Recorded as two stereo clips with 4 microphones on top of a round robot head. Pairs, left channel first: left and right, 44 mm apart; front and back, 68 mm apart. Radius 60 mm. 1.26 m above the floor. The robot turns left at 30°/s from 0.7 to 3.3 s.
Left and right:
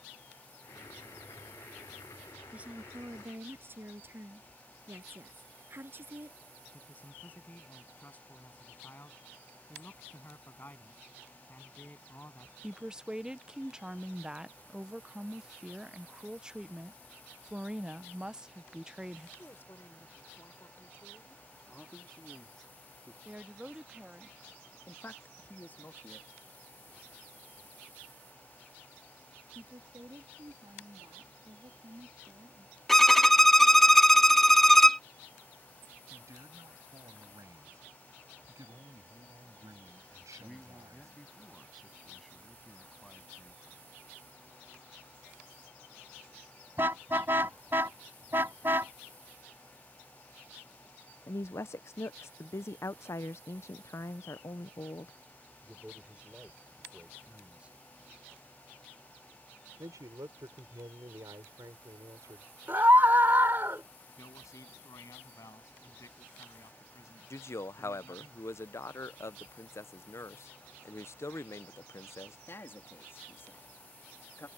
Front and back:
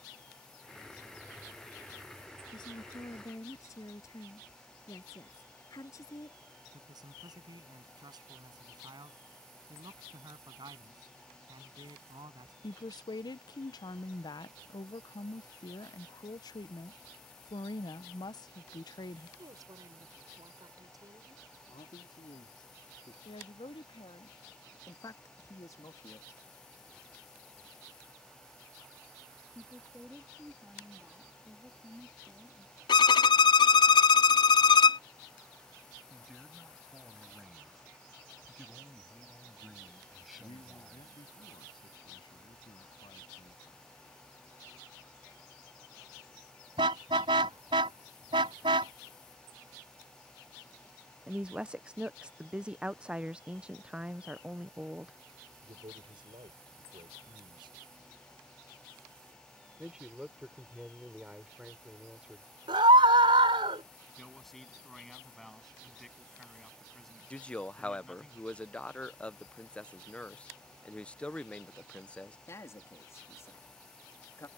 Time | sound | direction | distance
2.5 | a woman speaking | 25° right | ?
6.7 | a man speaking | 155° left | ?
12.6 | a woman speaking | 15° right | ?
19.4 | a woman speaking | 145° left | ?
21.7 | a man speaking | 15° left | ?
23.2 | a woman speaking | 20° right | ?
24.9 | a man speaking | 40° left | ?
29.6 | a woman speaking | 105° right | ?
32.9 | a violin | 5° left | ?
36.1 | a man speaking | 90° right | ?
40.4 | a man speaking | straight ahead | ?
46.8 | a car horn | 150° right | ?
51.3 | a woman speaking | 105° left | ?
55.6 | a man speaking | 165° right | ?
59.8 | a man speaking | 100° right | ?
62.7 | a scream | 155° right | ?
64.2 | a man speaking | 90° left | ?
67.3 | a man speaking | 75° left | ?
72.5 | a man speaking | 50° left | ?